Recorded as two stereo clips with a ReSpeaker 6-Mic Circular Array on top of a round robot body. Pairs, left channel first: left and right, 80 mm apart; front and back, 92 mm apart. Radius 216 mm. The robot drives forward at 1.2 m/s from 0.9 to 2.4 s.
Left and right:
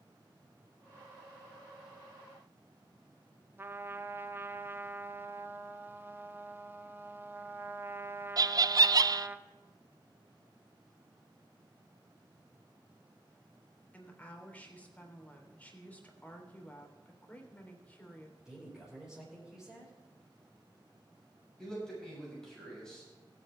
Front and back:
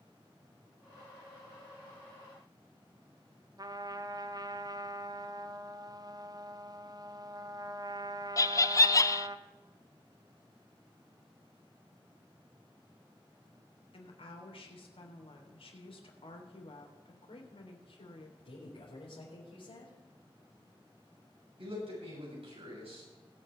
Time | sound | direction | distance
3.6 | a trumpet | 145° right | 1.2 m
8.4 | laughter | 55° right | 0.7 m
13.9 | a woman speaking | 20° left | 3.5 m
18.4 | a woman speaking | 10° right | 5 m
21.6 | a man speaking | 170° left | 7.5 m